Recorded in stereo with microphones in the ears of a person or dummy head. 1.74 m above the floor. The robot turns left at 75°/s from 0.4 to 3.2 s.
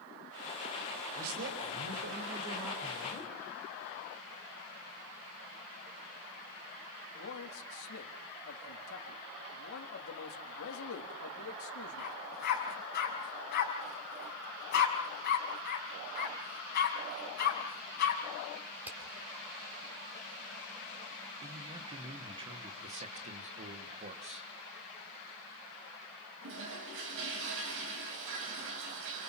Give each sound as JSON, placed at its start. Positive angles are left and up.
{"t": 1.1, "sound": "a man speaking", "azimuth_deg": -45, "distance_m": 6.0}
{"t": 7.2, "sound": "a man speaking", "side_deg": 70, "distance_m": 3.5}
{"t": 12.0, "sound": "a dog barking", "side_deg": 50, "distance_m": 6.0}
{"t": 18.9, "sound": "hammering", "side_deg": -15, "distance_m": 3.5}
{"t": 21.4, "sound": "a man speaking", "side_deg": -25, "distance_m": 2.0}
{"t": 22.8, "sound": "a man speaking", "side_deg": -35, "distance_m": 1.6}
{"t": 26.4, "sound": "a toilet flushing", "side_deg": -75, "distance_m": 7.0}